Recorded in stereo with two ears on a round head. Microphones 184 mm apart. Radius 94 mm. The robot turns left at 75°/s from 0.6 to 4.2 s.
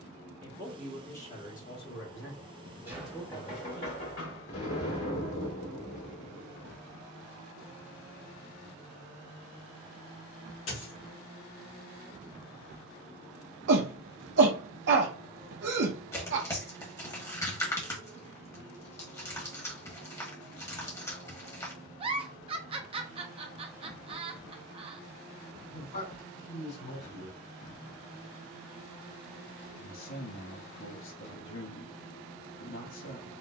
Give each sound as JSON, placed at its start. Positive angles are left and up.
{"t": 0.4, "sound": "a man speaking", "azimuth_deg": -155, "distance_m": 1.3}
{"t": 2.9, "sound": "knocking", "azimuth_deg": -170, "distance_m": 1.7}
{"t": 4.5, "sound": "an explosion", "side_deg": 75, "distance_m": 2.0}
{"t": 10.7, "sound": "a dropped coin", "side_deg": 65, "distance_m": 1.8}
{"t": 13.7, "sound": "a shout", "side_deg": -60, "distance_m": 0.6}
{"t": 16.1, "sound": "tearing paper", "side_deg": 15, "distance_m": 1.0}
{"t": 22.0, "sound": "a giggle", "side_deg": -25, "distance_m": 0.6}
{"t": 25.7, "sound": "a man speaking", "side_deg": 75, "distance_m": 2.0}
{"t": 29.8, "sound": "a man speaking", "side_deg": 70, "distance_m": 1.4}